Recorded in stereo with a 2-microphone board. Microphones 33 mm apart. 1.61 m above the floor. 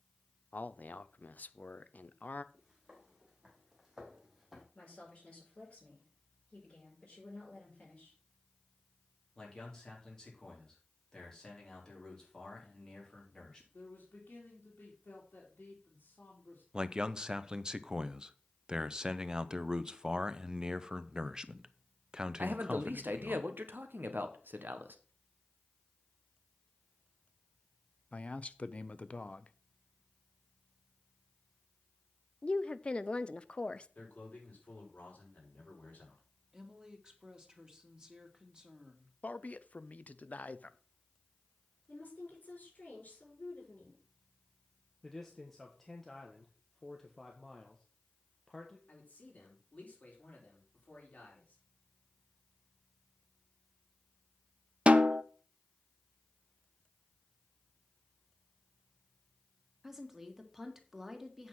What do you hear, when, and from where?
0.5 s a man speaking: 55° left (ahead or behind), 0.6 m
2.5 s footsteps: 20° right (ahead or behind), 4 m; by 4.7 s 5° right (ahead or behind), 2.5 m
4.8 s a woman speaking: 30° left (ahead or behind), 5 m
9.3 s a man speaking: 20° left (ahead or behind), 4 m
13.7 s a man speaking: 65° left (ahead or behind), 2.5 m
16.7 s a man speaking: 25° right (ahead or behind), 0.6 m
22.4 s a man speaking: 85° right, 1.3 m
28.1 s a man speaking: 40° left (ahead or behind), 0.7 m
32.4 s a woman speaking: 35° left (ahead or behind), 0.5 m
34.0 s a man speaking: 40° left (ahead or behind), 5.5 m
36.5 s a woman speaking: 25° right (ahead or behind), 2.0 m
39.2 s a man speaking: 50° left (ahead or behind), 0.6 m
41.9 s a woman speaking: 60° left (ahead or behind), 6 m
45.0 s a man speaking: 10° left (ahead or behind), 1.3 m
48.9 s a man speaking: 50° left (ahead or behind), 4 m
54.9 s a snare drum: 40° right (ahead or behind), 0.6 m
59.8 s a woman speaking: 10° right (ahead or behind), 1.9 m